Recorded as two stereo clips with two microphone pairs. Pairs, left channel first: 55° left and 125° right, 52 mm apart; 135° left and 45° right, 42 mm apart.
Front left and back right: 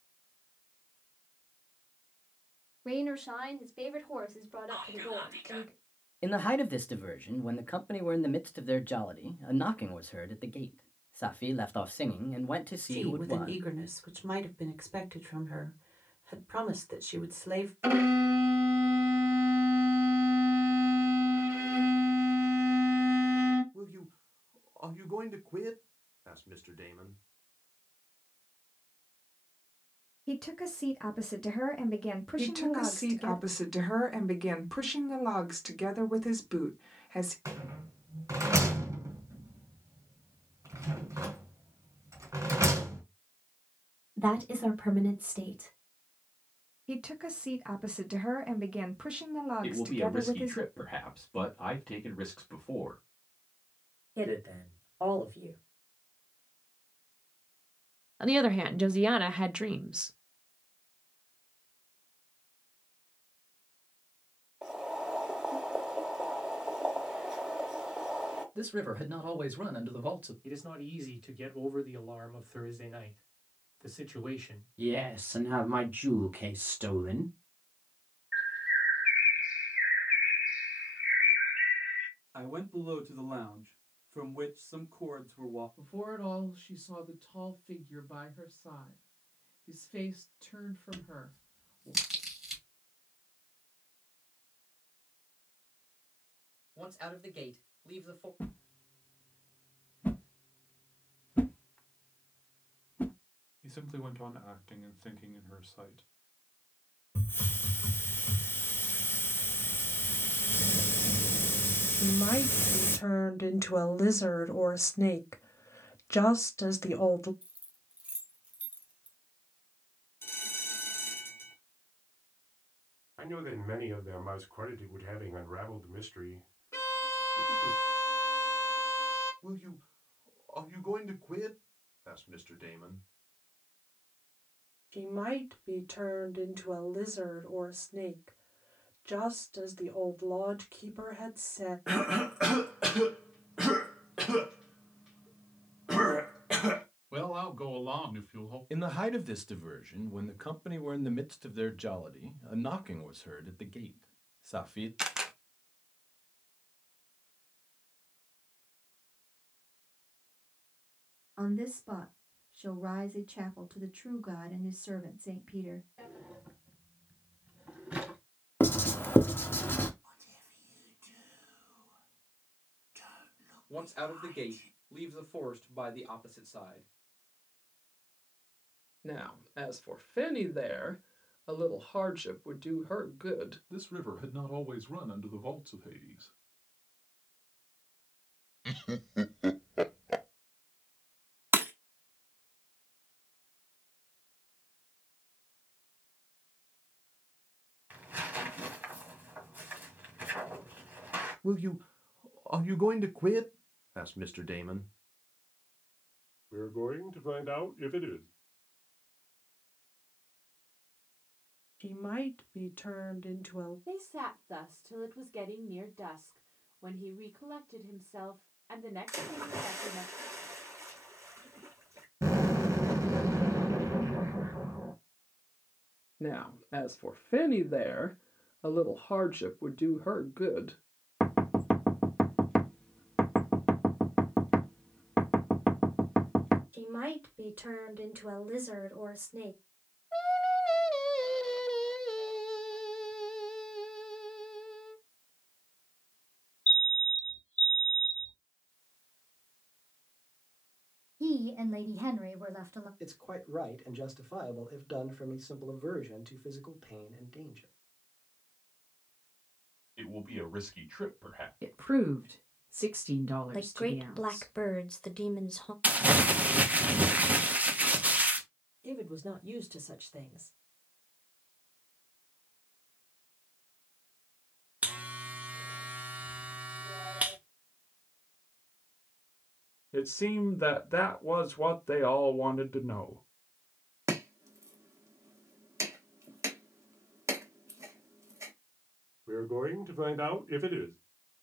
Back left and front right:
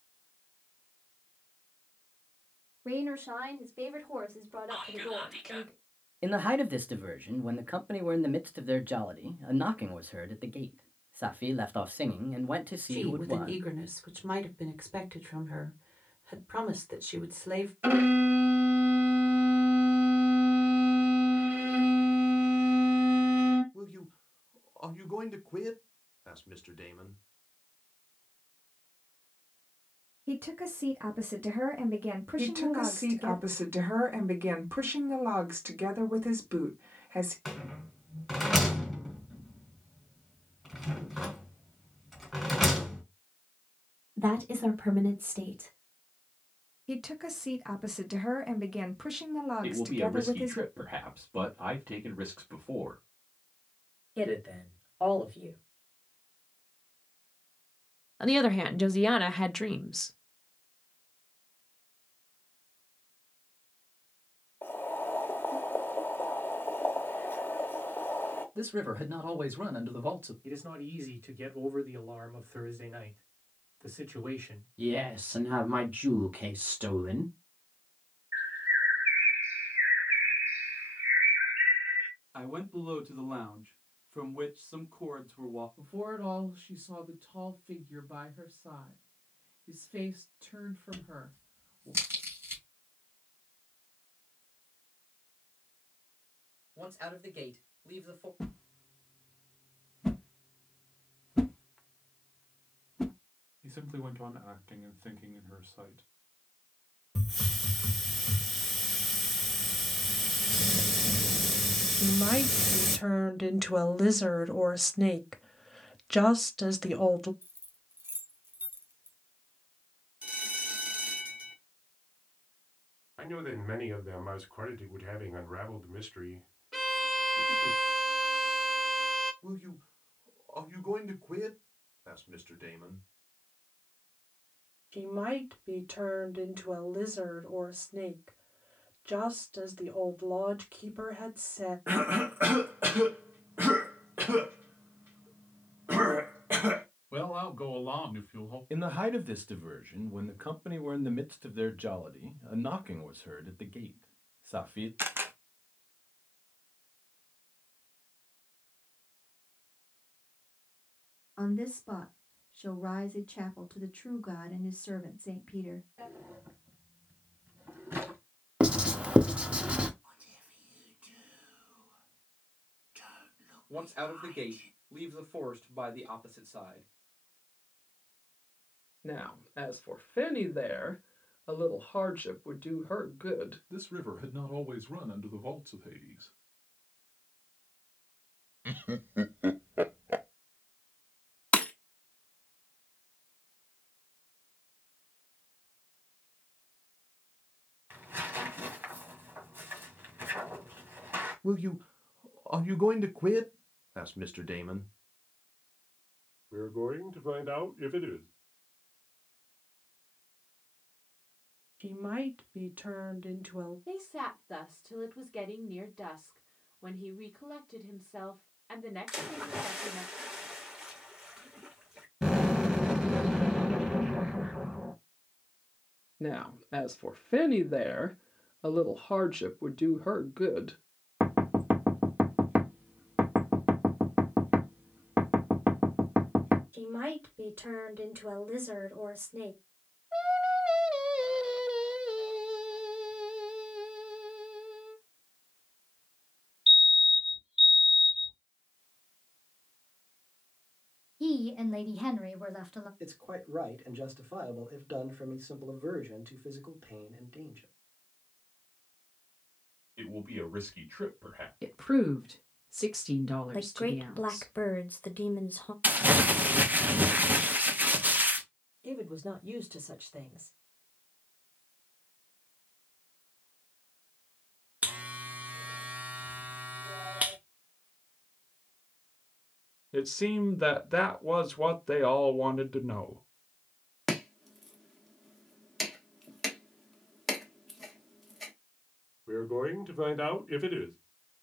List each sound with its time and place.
2.9 s a woman speaking: 45° right, 1.1 m; by 5.7 s 60° right, 3 m
4.7 s whispering: 130° right, 1.4 m
6.2 s a man speaking: 5° right, 0.8 m
12.9 s a woman speaking: 85° right, 2.5 m
17.8 s a violin: 85° right, 2.5 m
23.7 s a man speaking: 155° right, 1.3 m
30.3 s a woman speaking: 30° right, 0.9 m
32.4 s a woman speaking: 40° right, 1.9 m
37.5 s a rattle: 135° right, 2.0 m
44.2 s a woman speaking: 75° right, 2.5 m
46.9 s a woman speaking: 130° right, 0.9 m
49.6 s a man speaking: 25° right, 1.3 m
54.2 s a woman speaking: 115° right, 2.0 m
58.2 s a woman speaking: 170° right, 0.6 m
64.6 s boiling: 160° left, 1.3 m
68.5 s a man speaking: 70° right, 2.5 m
70.4 s a man speaking: 50° right, 3 m
74.8 s a woman speaking: 85° right, 1.5 m
78.3 s a bird: 55° right, 2.5 m
82.3 s a man speaking: 100° right, 1.9 m
85.8 s a woman speaking: 15° right, 1.5 m
90.9 s a crack: 45° right, 2.5 m
96.8 s a man speaking: 60° right, 3 m
98.4 s a whoosh: 70° left, 0.7 m
103.6 s a man speaking: 35° right, 1.6 m
107.2 s a hiss: 55° left, 1.0 m
112.0 s a woman speaking: 50° left, 0.9 m
117.4 s keys jangling: 65° right, 1.1 m
120.2 s a bell: 10° left, 0.9 m
123.2 s a man speaking: 120° right, 2.5 m
126.7 s a violin: 50° left, 0.9 m
129.4 s a man speaking: 65° right, 3 m
134.9 s a woman speaking: 85° right, 2.5 m
141.9 s a cough: 55° right, 1.5 m
147.1 s a man speaking: 160° left, 1.6 m
148.7 s a man speaking: 55° right, 1.0 m
155.0 s a camera shutter: 55° right, 0.6 m
161.4 s a woman speaking: 175° left, 1.3 m
166.0 s a drawer: 60° right, 3 m
168.6 s writing: 15° left, 0.9 m
170.0 s whispering: 100° right, 1.8 m
173.7 s a man speaking: 50° right, 1.9 m
179.0 s a woman speaking: 145° left, 1.2 m
183.7 s a man speaking: 65° right, 2 m
188.7 s laughter: 40° right, 0.5 m
191.5 s breaking glass: 170° right, 0.9 m
197.9 s tearing paper: 75° right, 1.6 m
201.4 s a man speaking: 90° right, 0.7 m
206.5 s a man speaking: 15° right, 1.8 m
211.8 s a woman speaking: straight ahead, 0.9 m
213.9 s a woman speaking: 125° right, 1.7 m
219.1 s a splash: 120° right, 3 m
222.2 s an explosion: 125° right, 2.5 m
226.2 s a woman speaking: 65° left, 0.5 m
231.2 s knocking: 25° right, 0.9 m
236.7 s a woman speaking: 75° right, 3 m
240.1 s singing: 20° right, 0.6 m
246.7 s a fire alarm: 25° left, 1.4 m
251.2 s a woman speaking: 130° right, 1.2 m
253.0 s a man speaking: 50° right, 2.5 m
260.0 s a man speaking: 55° right, 3 m
261.6 s a woman speaking: 140° right, 1.1 m
263.5 s a woman speaking: 125° left, 1.0 m
265.8 s crumpling: 80° right, 0.8 m
268.8 s a woman speaking: 85° right, 2 m
274.8 s a buzzer: 85° right, 0.8 m
279.9 s a man speaking: 50° left, 0.9 m
284.1 s chopping: 140° right, 1.2 m
289.3 s a man speaking: 130° right, 1.7 m